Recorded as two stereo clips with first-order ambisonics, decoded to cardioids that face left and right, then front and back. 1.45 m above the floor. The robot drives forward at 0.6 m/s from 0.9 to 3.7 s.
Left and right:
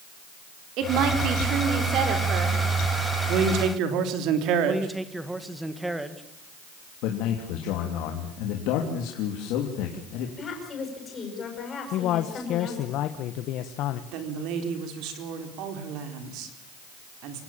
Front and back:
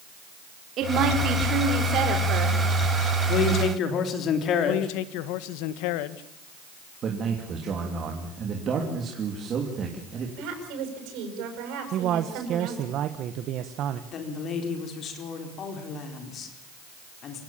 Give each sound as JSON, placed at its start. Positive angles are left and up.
{"t": 0.8, "sound": "a woman speaking", "azimuth_deg": -130, "distance_m": 4.5}
{"t": 3.3, "sound": "a man speaking", "azimuth_deg": -45, "distance_m": 3.0}
{"t": 4.6, "sound": "a man speaking", "azimuth_deg": -5, "distance_m": 1.8}
{"t": 7.0, "sound": "a man speaking", "azimuth_deg": 120, "distance_m": 3.0}
{"t": 10.4, "sound": "a woman speaking", "azimuth_deg": 160, "distance_m": 8.0}
{"t": 11.9, "sound": "a man speaking", "azimuth_deg": 130, "distance_m": 1.3}
{"t": 14.1, "sound": "a woman speaking", "azimuth_deg": -55, "distance_m": 4.0}